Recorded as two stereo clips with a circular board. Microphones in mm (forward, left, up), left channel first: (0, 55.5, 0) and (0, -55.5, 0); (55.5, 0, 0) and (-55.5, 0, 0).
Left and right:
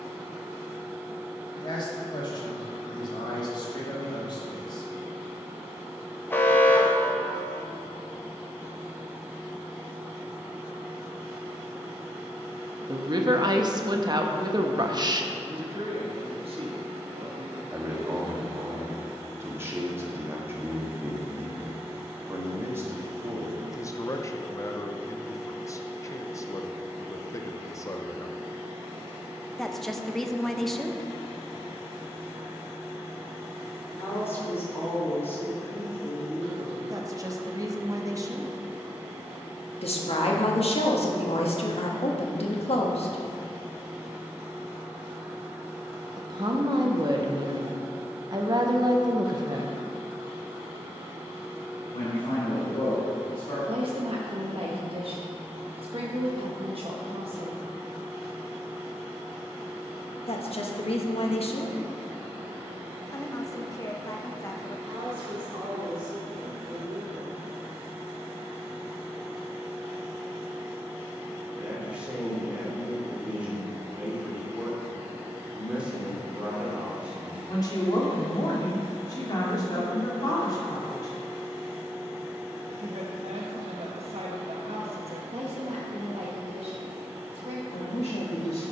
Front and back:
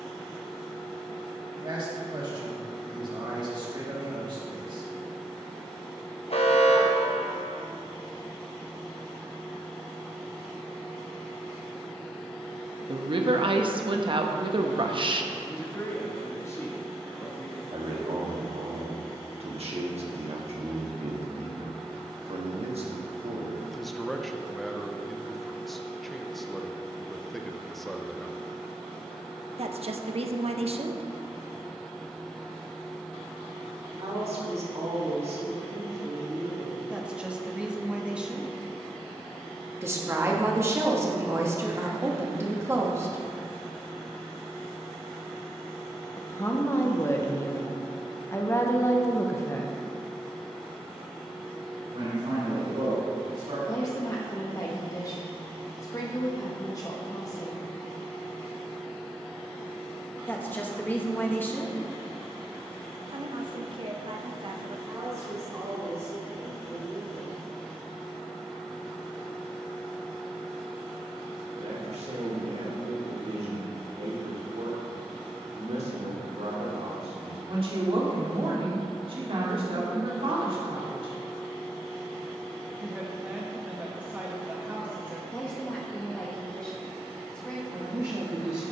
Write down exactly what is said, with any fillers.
He asked the question with his eyes straight up at her face. The river ice went out with a rush. It was clear he could see, but he could... I went on and on, till the shades of the afternoon faded deeper. For in the midst of the pool... His direction a matter of increased chance led him to a thicket at the side of the house. That's just the reason why they shoot. House was always increasing. That's just the reason why they shoot. Describe how the shells in the oyster got opened and closed. Upon my word, Amelia, I rather like the look of her. When we finally awoke, start place the mackerel in baking dish. Sprinkle with pepper and chopped parsley. That's just the reason why they shoot. I'm also curious by the fact that Alice was always looking for you. But after staying in that little division, waiting for work, listening to Brother Osmond. When she awoke in the morning, she found herself in her father's cottage. He heard the man coming up the side of the house and said, place the mackerel in the baking dish. Sprinkle. I wish I could listen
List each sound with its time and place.
1.5 s a man speaking: 135° left, 2.5 m
6.3 s an alarm: 20° left, 1.0 m
12.9 s a woman speaking: 140° right, 0.9 m
15.4 s a man speaking: 65° right, 1.8 m
17.7 s a man speaking: 155° right, 1.6 m
23.6 s a man speaking: 85° left, 0.6 m
29.6 s a woman speaking: 175° left, 0.7 m
34.0 s a woman speaking: 160° left, 2.5 m
36.9 s a woman speaking: 110° right, 0.8 m
39.8 s a woman speaking: 115° left, 1.4 m
46.2 s a woman speaking: 60° right, 0.9 m
51.9 s a man speaking: 140° left, 3.5 m
53.7 s a woman speaking: 60° right, 1.0 m
60.3 s a woman speaking: 70° left, 1.2 m
63.1 s a woman speaking: 145° left, 1.0 m
64.9 s a woman speaking: 130° right, 2 m
71.6 s a man speaking: 170° right, 2.5 m
77.5 s a woman speaking: 145° left, 2 m
82.7 s a woman speaking: 105° right, 0.9 m
85.3 s a woman speaking: 80° right, 1.6 m
87.7 s a woman speaking: 120° left, 1.4 m